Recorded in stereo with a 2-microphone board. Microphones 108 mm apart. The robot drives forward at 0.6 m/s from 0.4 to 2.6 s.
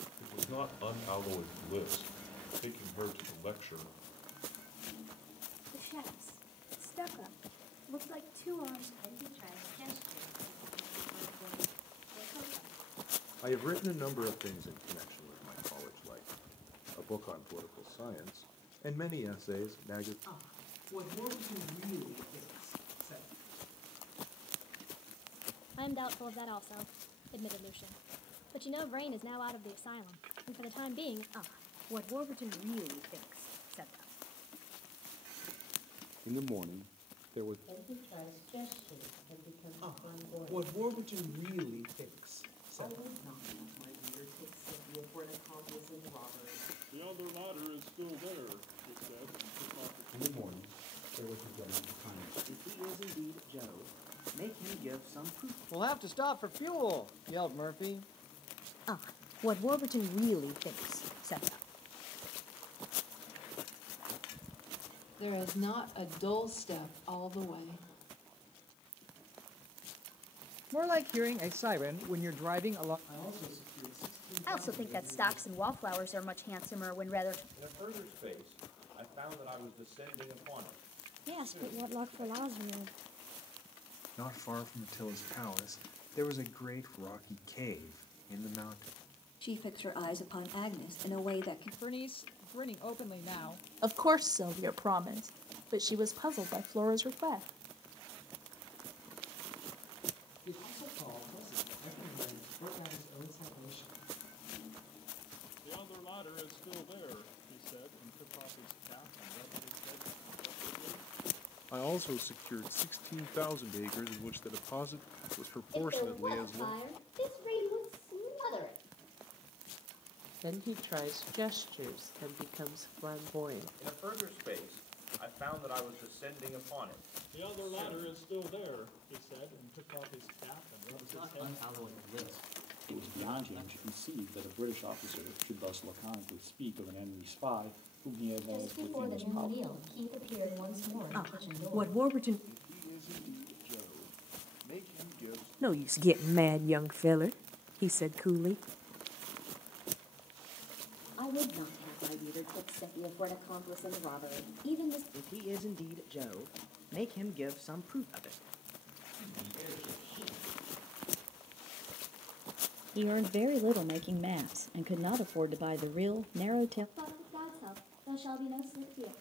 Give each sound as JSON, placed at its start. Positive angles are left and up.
{"t": 0.2, "sound": "a man speaking", "side_deg": 75, "distance_m": 3.5}
{"t": 5.7, "sound": "a woman speaking", "side_deg": 20, "distance_m": 3.0}
{"t": 9.0, "sound": "a woman speaking", "side_deg": -10, "distance_m": 9.0}
{"t": 13.4, "sound": "a man speaking", "side_deg": 30, "distance_m": 1.1}
{"t": 20.2, "sound": "a woman speaking", "side_deg": 25, "distance_m": 9.5}
{"t": 25.8, "sound": "a woman speaking", "side_deg": 50, "distance_m": 0.8}
{"t": 31.3, "sound": "a woman speaking", "side_deg": -15, "distance_m": 1.2}
{"t": 36.2, "sound": "a man speaking", "side_deg": -60, "distance_m": 0.8}
{"t": 37.7, "sound": "a woman speaking", "side_deg": 60, "distance_m": 6.0}
{"t": 39.8, "sound": "a woman speaking", "side_deg": -70, "distance_m": 3.0}
{"t": 42.8, "sound": "a woman speaking", "side_deg": 20, "distance_m": 7.5}
{"t": 46.9, "sound": "a man speaking", "side_deg": -65, "distance_m": 1.6}
{"t": 50.1, "sound": "a man speaking", "side_deg": -35, "distance_m": 5.5}
{"t": 52.5, "sound": "a man speaking", "side_deg": -20, "distance_m": 1.8}
{"t": 55.7, "sound": "a man speaking", "side_deg": 45, "distance_m": 0.8}
{"t": 58.9, "sound": "a woman speaking", "side_deg": 35, "distance_m": 0.6}
{"t": 65.2, "sound": "a woman speaking", "side_deg": 60, "distance_m": 2.5}
{"t": 70.7, "sound": "a woman speaking", "side_deg": -20, "distance_m": 0.5}
{"t": 73.1, "sound": "a man speaking", "side_deg": 30, "distance_m": 8.5}
{"t": 74.5, "sound": "a woman speaking", "side_deg": 20, "distance_m": 1.2}
{"t": 77.6, "sound": "a man speaking", "side_deg": -55, "distance_m": 4.5}
{"t": 81.3, "sound": "a woman speaking", "side_deg": -60, "distance_m": 1.3}
{"t": 84.2, "sound": "a man speaking", "side_deg": 30, "distance_m": 1.6}
{"t": 89.4, "sound": "a woman speaking", "side_deg": 50, "distance_m": 2.5}
{"t": 91.8, "sound": "a woman speaking", "side_deg": 55, "distance_m": 0.7}
{"t": 93.8, "sound": "a woman speaking", "side_deg": -35, "distance_m": 0.8}
{"t": 100.5, "sound": "a man speaking", "side_deg": 55, "distance_m": 8.0}
{"t": 105.6, "sound": "a man speaking", "side_deg": 45, "distance_m": 1.6}
{"t": 111.7, "sound": "a man speaking", "side_deg": 20, "distance_m": 0.6}
{"t": 115.7, "sound": "a woman speaking", "side_deg": 55, "distance_m": 3.0}
{"t": 120.4, "sound": "a woman speaking", "side_deg": -35, "distance_m": 1.1}
{"t": 123.8, "sound": "a man speaking", "side_deg": -15, "distance_m": 5.0}
{"t": 127.3, "sound": "a man speaking", "side_deg": 80, "distance_m": 3.0}
{"t": 130.9, "sound": "a man speaking", "side_deg": -60, "distance_m": 7.5}
{"t": 132.9, "sound": "a man speaking", "side_deg": -60, "distance_m": 2.0}
{"t": 138.5, "sound": "a woman speaking", "side_deg": -40, "distance_m": 8.5}
{"t": 141.1, "sound": "a woman speaking", "side_deg": -20, "distance_m": 1.4}
{"t": 142.5, "sound": "a man speaking", "side_deg": 65, "distance_m": 2.0}
{"t": 145.6, "sound": "a woman speaking", "side_deg": -20, "distance_m": 0.5}
{"t": 151.2, "sound": "a woman speaking", "side_deg": 65, "distance_m": 3.0}
{"t": 155.1, "sound": "a man speaking", "side_deg": 5, "distance_m": 0.9}
{"t": 159.2, "sound": "a man speaking", "side_deg": 60, "distance_m": 10.0}
{"t": 162.9, "sound": "a woman speaking", "side_deg": -75, "distance_m": 0.8}
{"t": 167.0, "sound": "a woman speaking", "side_deg": -55, "distance_m": 3.5}